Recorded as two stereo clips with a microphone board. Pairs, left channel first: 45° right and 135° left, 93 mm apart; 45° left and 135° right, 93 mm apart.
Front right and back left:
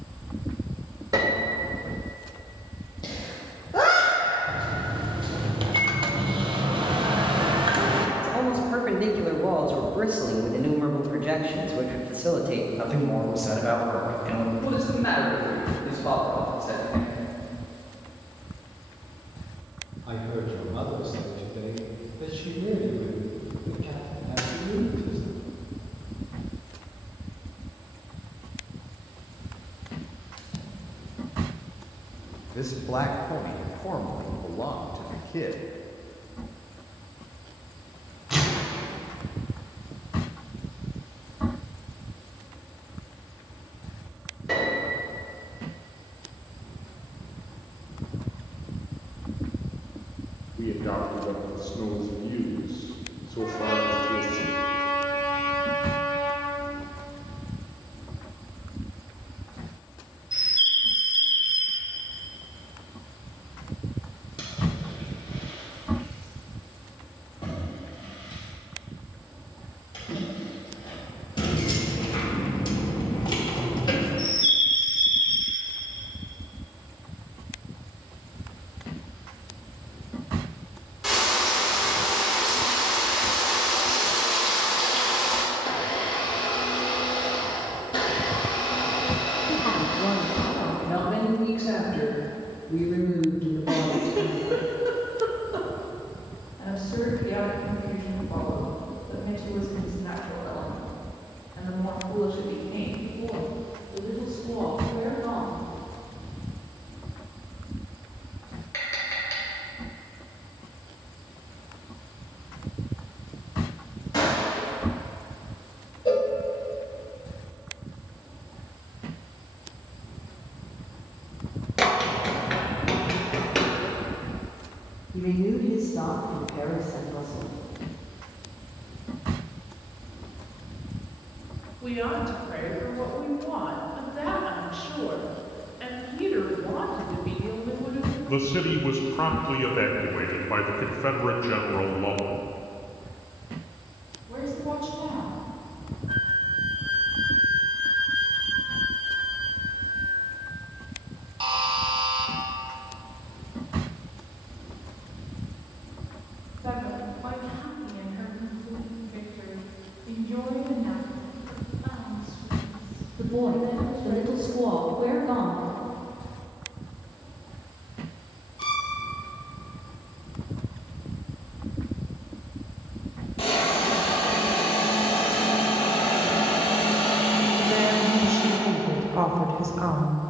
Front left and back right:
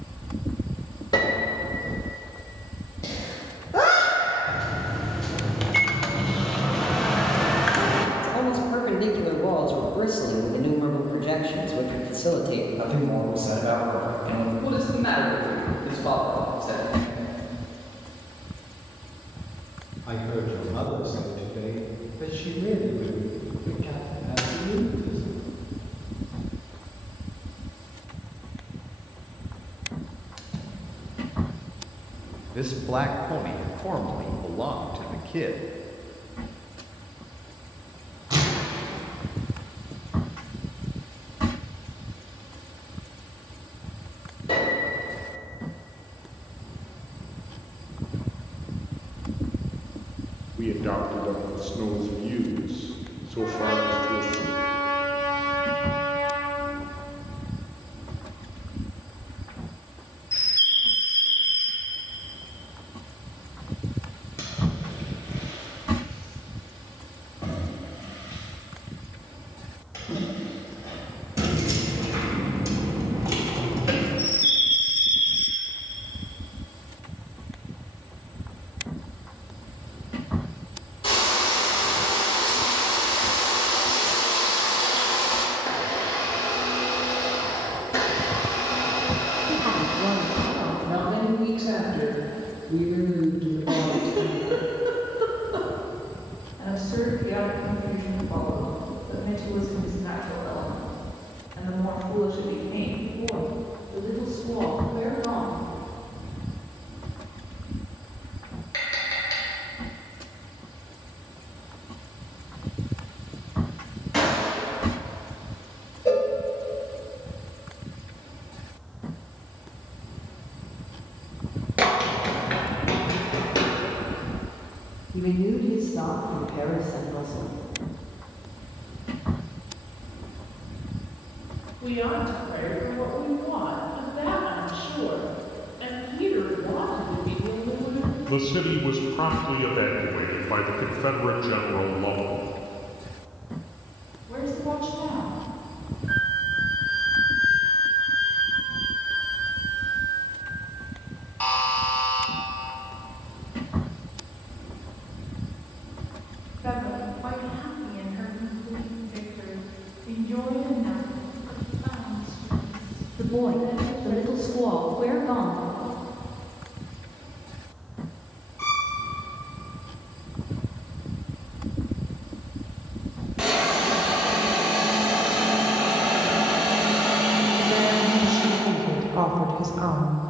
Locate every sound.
1.1 s a piano: 85° left, 0.9 m
3.0 s laughter: 5° right, 1.0 m
4.5 s a microwave: 130° left, 0.5 m
8.2 s a man speaking: 60° left, 0.7 m
12.8 s a man speaking: 135° right, 1.1 m
14.6 s a man speaking: 15° left, 2 m
20.1 s a man speaking: 115° left, 1.2 m
24.4 s a dropped coin: 125° left, 0.6 m
30.4 s a splash: 50° right, 0.6 m
32.5 s a man speaking: 60° right, 0.5 m
38.3 s tearing paper: 140° right, 1.2 m
44.5 s a piano: 45° left, 2 m
50.6 s a man speaking: 50° right, 0.8 m
53.4 s a trumpet: straight ahead, 1.2 m
60.3 s a bird: 105° left, 0.8 m
64.4 s a splash: 15° right, 1.9 m
71.4 s keys jangling: 80° right, 0.9 m
74.2 s a bird: 65° right, 1.4 m
81.0 s frying: 50° left, 2 m
85.5 s a blender: 15° right, 0.9 m
89.5 s a woman speaking: 85° right, 0.6 m
90.9 s a woman speaking: 105° right, 1.0 m
93.7 s a giggle: 175° right, 0.7 m
96.6 s a woman speaking: 5° right, 1.6 m
103.0 s a woman speaking: 170° left, 1.6 m
108.7 s tapping: 5° left, 1.4 m
114.1 s a gunshot: 40° right, 1.5 m
116.0 s a cowbell: 10° right, 1.0 m
121.8 s running footsteps: 150° right, 1.2 m; by 123.7 s 40° left, 1.7 m
125.1 s a man speaking: 10° left, 0.8 m
131.8 s a woman speaking: 45° left, 1.3 m
138.3 s a man speaking: 15° left, 0.7 m
144.3 s a woman speaking: 120° left, 2 m
146.1 s a flute: 135° left, 0.6 m
151.4 s a buzzer: 120° left, 0.6 m
156.6 s a woman speaking: 115° left, 2 m
163.2 s a woman speaking: 125° left, 0.8 m
168.6 s a violin: 20° right, 0.7 m
173.4 s a hiss: 55° right, 0.9 m
177.6 s a woman speaking: 170° right, 0.6 m